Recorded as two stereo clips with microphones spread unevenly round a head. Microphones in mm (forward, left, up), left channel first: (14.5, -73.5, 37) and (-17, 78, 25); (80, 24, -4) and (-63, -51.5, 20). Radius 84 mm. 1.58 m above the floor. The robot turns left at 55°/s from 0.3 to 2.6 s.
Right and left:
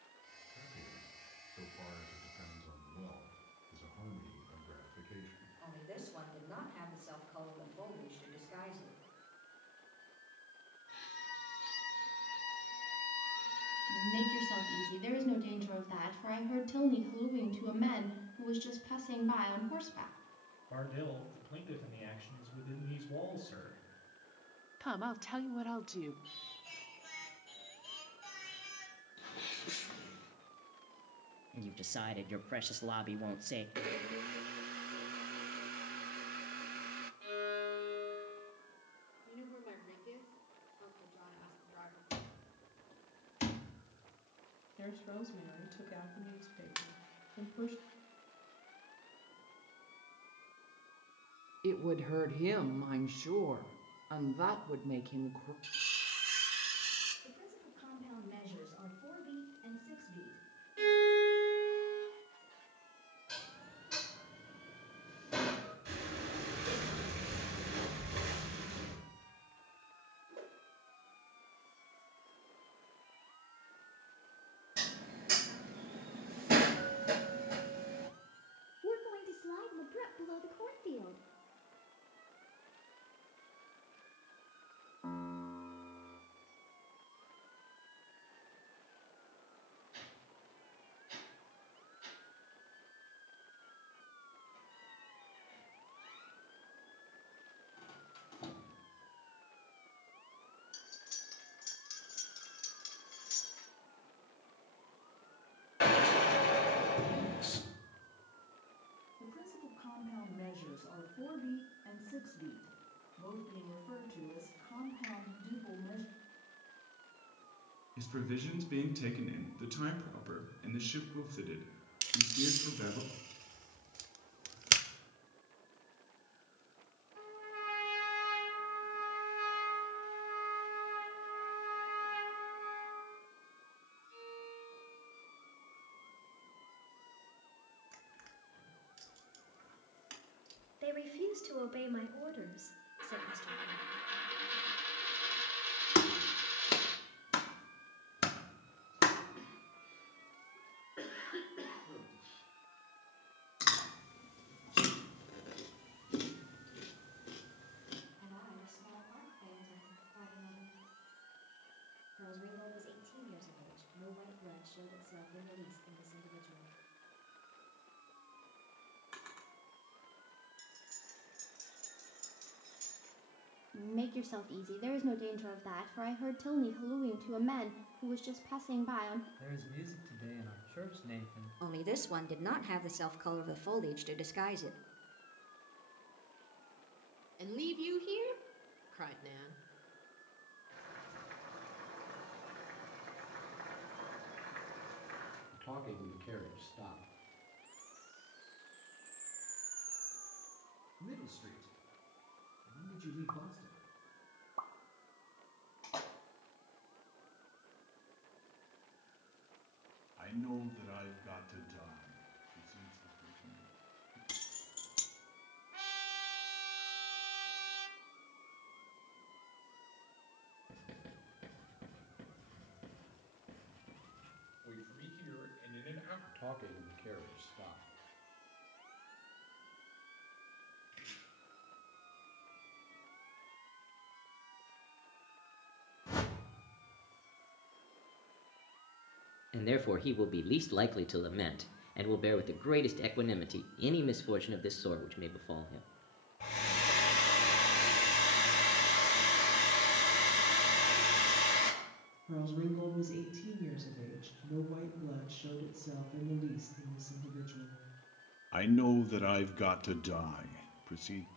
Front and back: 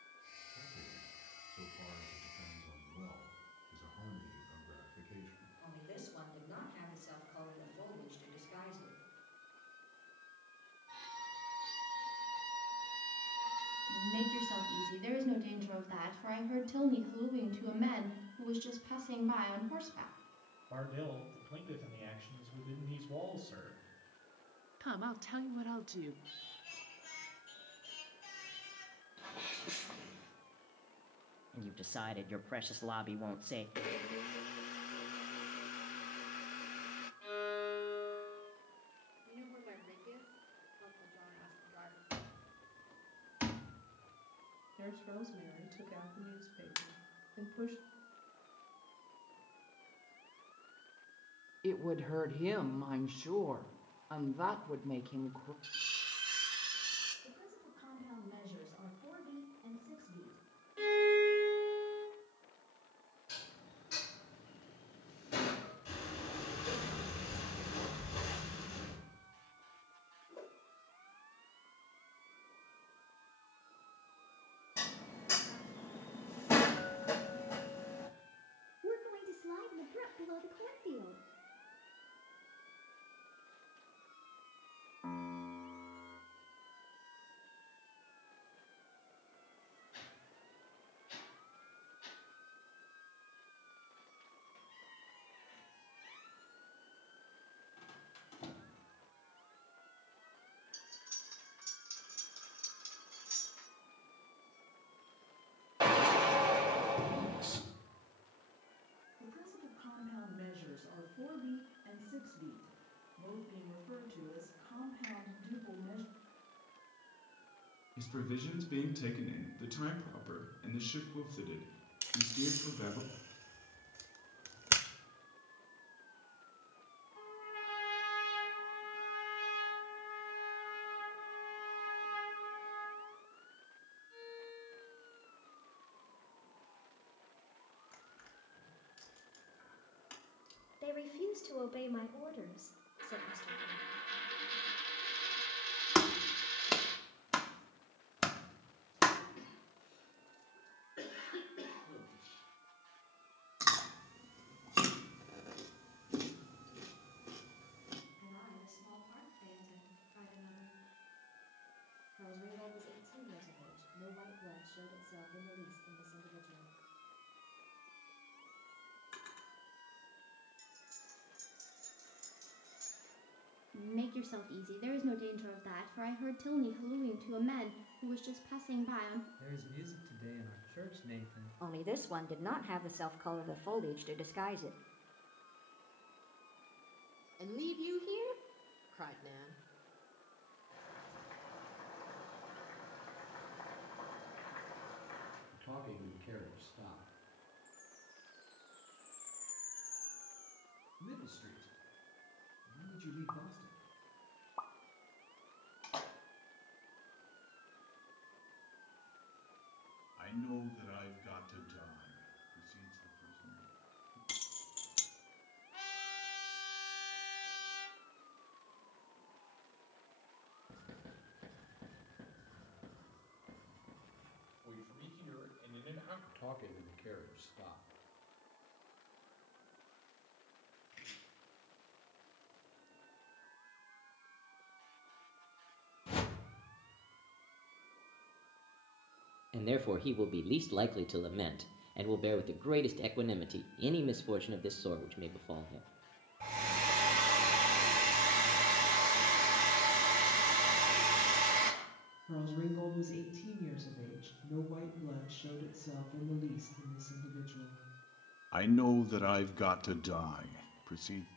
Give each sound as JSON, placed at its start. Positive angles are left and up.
{"t": 0.6, "sound": "a man speaking", "azimuth_deg": -95, "distance_m": 5.0}
{"t": 5.6, "sound": "a woman speaking", "azimuth_deg": 20, "distance_m": 9.5}
{"t": 10.9, "sound": "a violin", "azimuth_deg": -90, "distance_m": 3.0}
{"t": 13.9, "sound": "a woman speaking", "azimuth_deg": -120, "distance_m": 3.0}
{"t": 20.7, "sound": "a man speaking", "azimuth_deg": -90, "distance_m": 2.5}
{"t": 24.8, "sound": "a woman speaking", "azimuth_deg": -170, "distance_m": 0.6}
{"t": 26.2, "sound": "singing", "azimuth_deg": 10, "distance_m": 5.5}
{"t": 29.2, "sound": "a sneeze", "azimuth_deg": -75, "distance_m": 1.2}
{"t": 31.5, "sound": "a man speaking", "azimuth_deg": 135, "distance_m": 0.6}
{"t": 33.8, "sound": "a blender", "azimuth_deg": 70, "distance_m": 0.6}
{"t": 37.2, "sound": "a violin", "azimuth_deg": 110, "distance_m": 5.5}
{"t": 39.2, "sound": "a woman speaking", "azimuth_deg": -120, "distance_m": 5.5}
{"t": 42.1, "sound": "an alarm clock", "azimuth_deg": -90, "distance_m": 1.3}
{"t": 44.8, "sound": "a woman speaking", "azimuth_deg": -120, "distance_m": 2.0}
{"t": 46.8, "sound": "a ringtone", "azimuth_deg": 15, "distance_m": 1.1}
{"t": 51.6, "sound": "a woman speaking", "azimuth_deg": 120, "distance_m": 0.8}
{"t": 55.6, "sound": "cutlery clinking", "azimuth_deg": 155, "distance_m": 1.3}
{"t": 57.2, "sound": "a woman speaking", "azimuth_deg": 145, "distance_m": 4.5}
{"t": 60.8, "sound": "a violin", "azimuth_deg": 125, "distance_m": 4.0}
{"t": 63.3, "sound": "dishes clattering", "azimuth_deg": 5, "distance_m": 2.5}
{"t": 65.8, "sound": "breathing", "azimuth_deg": 80, "distance_m": 4.0}
{"t": 70.3, "sound": "a whoosh", "azimuth_deg": 100, "distance_m": 1.6}
{"t": 74.8, "sound": "dishes clattering", "azimuth_deg": 105, "distance_m": 1.0}
{"t": 78.8, "sound": "a woman speaking", "azimuth_deg": -125, "distance_m": 1.1}
{"t": 85.0, "sound": "a piano", "azimuth_deg": -55, "distance_m": 1.1}
{"t": 89.9, "sound": "a whoosh", "azimuth_deg": 70, "distance_m": 2.0}
{"t": 94.5, "sound": "a squeak", "azimuth_deg": -20, "distance_m": 3.5}
{"t": 100.7, "sound": "cutlery clinking", "azimuth_deg": -80, "distance_m": 3.5}
{"t": 105.8, "sound": "a drill", "azimuth_deg": -90, "distance_m": 4.5}
{"t": 109.2, "sound": "a woman speaking", "azimuth_deg": -150, "distance_m": 3.0}
{"t": 115.0, "sound": "a finger snap", "azimuth_deg": -95, "distance_m": 6.0}
{"t": 118.0, "sound": "a man speaking", "azimuth_deg": 90, "distance_m": 2.5}
{"t": 122.0, "sound": "tape being pulled", "azimuth_deg": 130, "distance_m": 0.7}
{"t": 127.2, "sound": "a trumpet", "azimuth_deg": 75, "distance_m": 9.5}
{"t": 134.1, "sound": "a violin", "azimuth_deg": 115, "distance_m": 5.5}
{"t": 137.9, "sound": "crushing", "azimuth_deg": 110, "distance_m": 2.5}
{"t": 140.8, "sound": "a woman speaking", "azimuth_deg": 90, "distance_m": 1.9}
{"t": 143.0, "sound": "a dropped coin", "azimuth_deg": 180, "distance_m": 3.0}
{"t": 145.9, "sound": "a clap", "azimuth_deg": -65, "distance_m": 1.2}
{"t": 149.3, "sound": "a cough", "azimuth_deg": 0, "distance_m": 4.5}
{"t": 153.6, "sound": "chewing", "azimuth_deg": -85, "distance_m": 1.6}
{"t": 158.2, "sound": "a woman speaking", "azimuth_deg": 45, "distance_m": 9.0}
{"t": 162.2, "sound": "a woman speaking", "azimuth_deg": 135, "distance_m": 4.5}
{"t": 169.1, "sound": "a drawer", "azimuth_deg": 15, "distance_m": 6.0}
{"t": 170.6, "sound": "cutlery clinking", "azimuth_deg": 140, "distance_m": 4.0}
{"t": 173.7, "sound": "a woman speaking", "azimuth_deg": 175, "distance_m": 0.7}
{"t": 179.4, "sound": "a man speaking", "azimuth_deg": 180, "distance_m": 1.8}
{"t": 181.6, "sound": "a woman speaking", "azimuth_deg": 125, "distance_m": 0.8}
{"t": 187.4, "sound": "a woman speaking", "azimuth_deg": 135, "distance_m": 1.2}
{"t": 190.7, "sound": "boiling", "azimuth_deg": 90, "distance_m": 7.5}
{"t": 195.5, "sound": "a man speaking", "azimuth_deg": -165, "distance_m": 3.0}
{"t": 197.7, "sound": "a chime", "azimuth_deg": 60, "distance_m": 10.0}
{"t": 201.0, "sound": "a man speaking", "azimuth_deg": 35, "distance_m": 3.0}
{"t": 203.3, "sound": "a pop", "azimuth_deg": 110, "distance_m": 0.8}
{"t": 205.8, "sound": "a splash", "azimuth_deg": -25, "distance_m": 2.0}
{"t": 210.2, "sound": "a man speaking", "azimuth_deg": 30, "distance_m": 2.5}
{"t": 214.3, "sound": "keys jangling", "azimuth_deg": -25, "distance_m": 0.7}
{"t": 215.7, "sound": "a trumpet", "azimuth_deg": 75, "distance_m": 2.0}
{"t": 220.7, "sound": "writing", "azimuth_deg": 140, "distance_m": 5.5}
{"t": 224.6, "sound": "a man speaking", "azimuth_deg": -100, "distance_m": 6.5}
{"t": 226.3, "sound": "a man speaking", "azimuth_deg": 60, "distance_m": 2.0}
{"t": 230.9, "sound": "chopping", "azimuth_deg": 45, "distance_m": 5.5}
{"t": 236.1, "sound": "a whoosh", "azimuth_deg": -20, "distance_m": 1.1}
{"t": 239.5, "sound": "a man speaking", "azimuth_deg": -95, "distance_m": 0.6}
{"t": 246.4, "sound": "a hair dryer", "azimuth_deg": -120, "distance_m": 6.0}
{"t": 252.3, "sound": "a woman speaking", "azimuth_deg": 75, "distance_m": 3.5}
{"t": 258.5, "sound": "a man speaking", "azimuth_deg": -40, "distance_m": 0.6}